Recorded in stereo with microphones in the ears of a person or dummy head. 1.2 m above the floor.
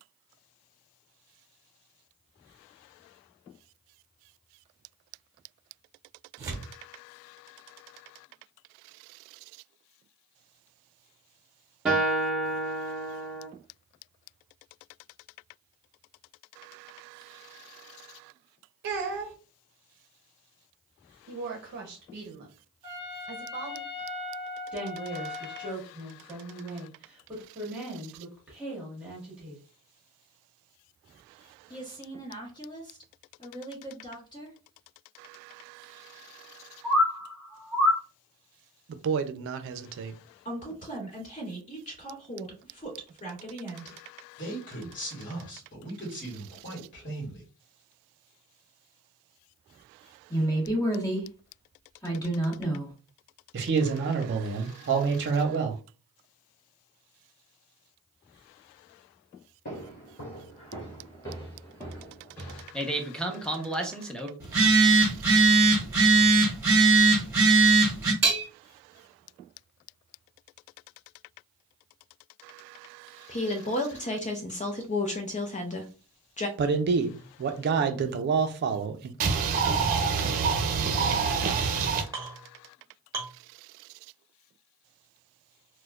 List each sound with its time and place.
6.4 s tearing paper: 15° right (ahead or behind), 1.1 m
11.8 s a guitar: 10° right (ahead or behind), 0.8 m
18.8 s a child speaking: 50° right (ahead or behind), 0.7 m
21.3 s a woman speaking: 50° right (ahead or behind), 0.7 m
22.8 s a trumpet: 25° right (ahead or behind), 1.5 m
24.7 s a woman speaking: 10° right (ahead or behind), 1.5 m
31.7 s a woman speaking: 20° left (ahead or behind), 1.0 m
36.8 s a bird: 20° right (ahead or behind), 0.8 m
38.9 s a man speaking: 70° right (ahead or behind), 0.5 m
40.5 s a woman speaking: 30° left (ahead or behind), 2 m
44.4 s a man speaking: 40° left (ahead or behind), 1.4 m
50.3 s a woman speaking: 15° left (ahead or behind), 1.4 m
53.5 s a man speaking: 55° right (ahead or behind), 0.7 m
59.6 s footsteps: 35° left (ahead or behind), 1.4 m; by 62.6 s 5° left (ahead or behind), 1.8 m
62.7 s a man speaking: centre (ahead or behind), 0.8 m
64.4 s a phone buzzing: 15° right (ahead or behind), 1.4 m
68.2 s a bell: 20° right (ahead or behind), 1.8 m
73.3 s a woman speaking: 30° left (ahead or behind), 0.5 m
76.6 s a man speaking: 45° right (ahead or behind), 0.5 m
79.2 s a bird: 45° right (ahead or behind), 0.7 m
82.1 s a clink: 20° right (ahead or behind), 1.0 m